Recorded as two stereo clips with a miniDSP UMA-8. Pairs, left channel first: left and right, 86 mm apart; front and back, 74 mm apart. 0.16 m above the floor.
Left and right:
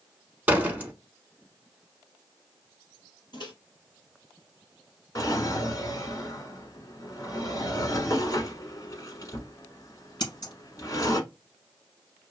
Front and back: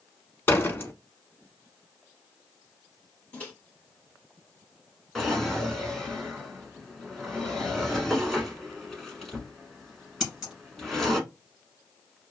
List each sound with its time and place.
0.5 s a door slam: 35° right, 0.9 m
3.3 s a microwave: 70° left, 2.0 m
5.2 s a drawer: 85° left, 1.1 m
10.2 s scissors: 95° left, 1.6 m